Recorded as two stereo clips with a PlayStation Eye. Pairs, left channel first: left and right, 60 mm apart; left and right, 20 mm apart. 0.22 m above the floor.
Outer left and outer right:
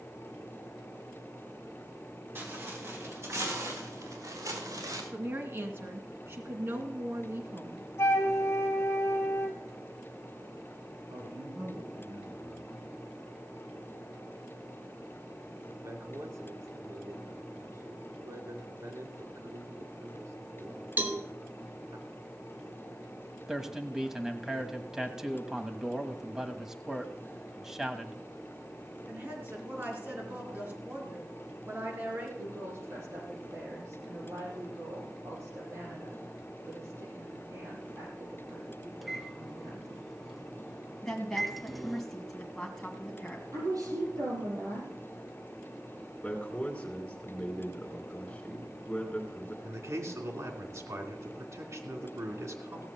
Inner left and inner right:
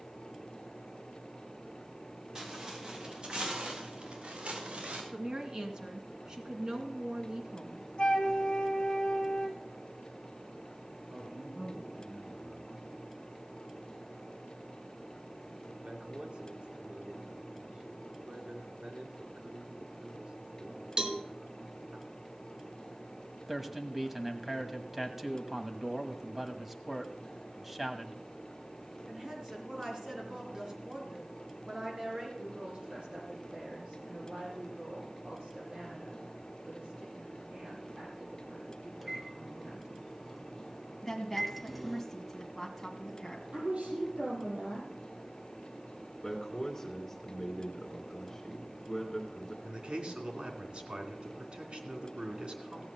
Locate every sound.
2.4 s footsteps: 40° right (ahead or behind), 5 m; by 5.0 s 85° right, 4 m
5.1 s a woman speaking: 45° right (ahead or behind), 2 m
8.0 s a flute: 50° left (ahead or behind), 1.0 m
11.1 s a man speaking: 85° right, 9.5 m
15.8 s a man speaking: 65° right (ahead or behind), 3 m
21.0 s a cowbell: 40° right (ahead or behind), 1.1 m
23.5 s a man speaking: 10° right (ahead or behind), 1.1 m
29.1 s a woman speaking: 35° right (ahead or behind), 4 m
32.4 s a woman speaking: 60° right (ahead or behind), 9.5 m
39.0 s a microwave: centre (ahead or behind), 1.1 m
41.0 s a woman speaking: 10° left (ahead or behind), 1.7 m
43.5 s a woman speaking: 75° right (ahead or behind), 7 m
46.2 s a man speaking: 20° left (ahead or behind), 3 m
49.6 s a man speaking: 55° right (ahead or behind), 2.5 m